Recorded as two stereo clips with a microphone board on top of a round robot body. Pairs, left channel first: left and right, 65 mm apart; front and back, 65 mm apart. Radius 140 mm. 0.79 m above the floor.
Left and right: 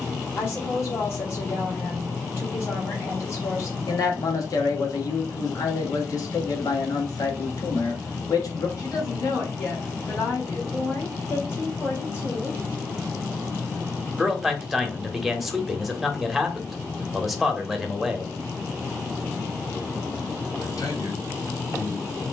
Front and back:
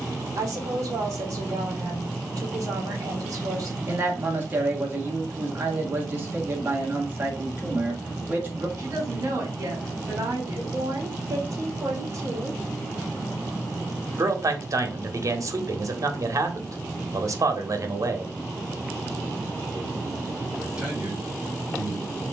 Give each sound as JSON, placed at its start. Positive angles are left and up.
{"t": 0.4, "sound": "a woman speaking", "azimuth_deg": 140, "distance_m": 3.5}
{"t": 3.9, "sound": "a man speaking", "azimuth_deg": 120, "distance_m": 1.8}
{"t": 8.8, "sound": "a woman speaking", "azimuth_deg": 135, "distance_m": 3.5}
{"t": 10.7, "sound": "a woman speaking", "azimuth_deg": 145, "distance_m": 2.5}
{"t": 14.2, "sound": "a man speaking", "azimuth_deg": -175, "distance_m": 1.5}
{"t": 20.6, "sound": "a man speaking", "azimuth_deg": 110, "distance_m": 3.0}